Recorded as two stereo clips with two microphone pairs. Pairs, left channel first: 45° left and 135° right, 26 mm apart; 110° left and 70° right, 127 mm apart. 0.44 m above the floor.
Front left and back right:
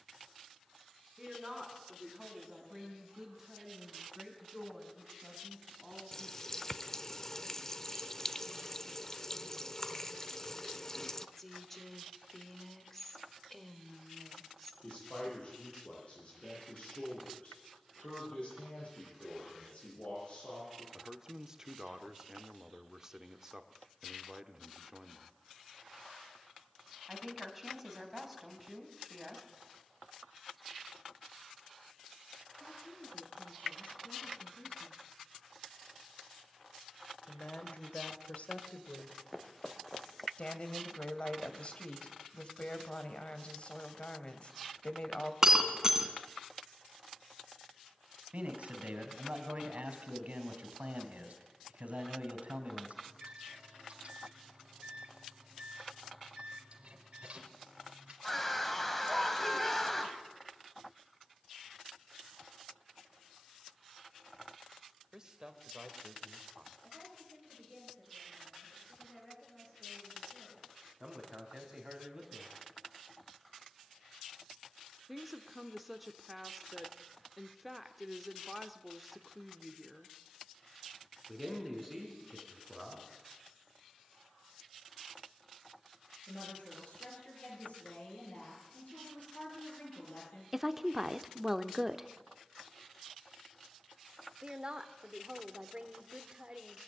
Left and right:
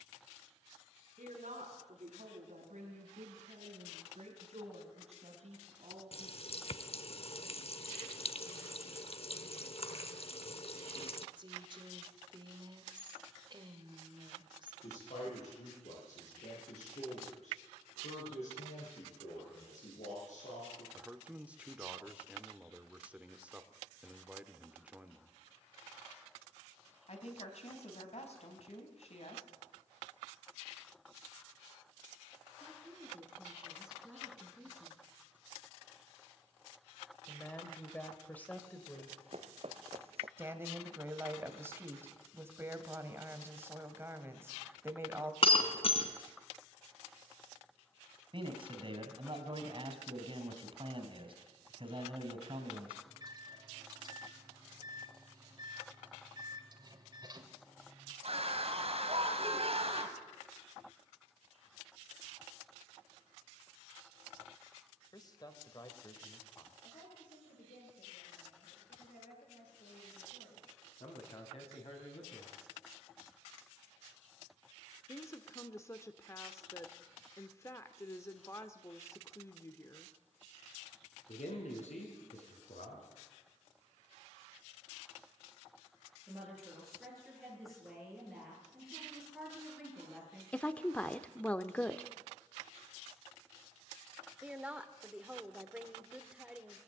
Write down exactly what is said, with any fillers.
Fear not, for behold, I bring you good tidings of great joy, which shall be to all people. D J Phoenix in the mix. His fighter's reflexes bent his shoulders, curved his hands before him as he walked softly. The herdsman's two daughters and their mother were sitting at supper and invited him to join them. I think our chances are best, don't you? She asked. The man drew back perceptibly, standing in the gray light of the street, with bare brawny arms and soiled garments. They made all... Phoenix, said David, I'm not going to ask you again what your plan is, because I know you'll tell me when... Chris stuffed his eyes in his pocket. Some of the contents he hardly looked at. Things have come to such a pass that, in fact, it is advisable to seclude you here. Beginning to see, Mister Frog. The mother turtle stretched her head this way and that until there was hardly a wrinkle left in it. If I can buy it, well and good. Fear not, for behold, I bring you good tidings.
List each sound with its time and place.
1.2 s a woman speaking: 65° right, 5.5 m; by 6.6 s 30° right, 5 m
6.1 s a running tap: 105° left, 0.7 m
11.4 s a woman speaking: 35° right, 2.0 m
14.8 s a man speaking: 85° left, 9.5 m
20.9 s a man speaking: 125° right, 1.1 m
27.1 s a woman speaking: 135° left, 3.5 m
32.6 s a woman speaking: 15° left, 4.5 m
37.3 s a woman speaking: 35° left, 2 m
39.0 s running footsteps: 40° right, 2.5 m; by 40.3 s 45° right, 0.7 m
40.4 s a woman speaking: straight ahead, 2 m
45.4 s breaking glass: 150° left, 2 m
48.3 s a man speaking: 115° right, 3 m
53.0 s a microwave: 115° right, 1.8 m
58.2 s a scream: 40° right, 2.5 m
65.1 s a man speaking: 160° left, 2 m
66.8 s a woman speaking: 115° left, 9 m
71.0 s a man speaking: 145° left, 3.5 m
75.1 s a woman speaking: 135° left, 0.9 m
81.3 s a man speaking: 130° left, 5.5 m
86.3 s a woman speaking: 20° left, 8.5 m
90.5 s a woman speaking: 165° left, 0.7 m
94.4 s a woman speaking: 140° right, 1.5 m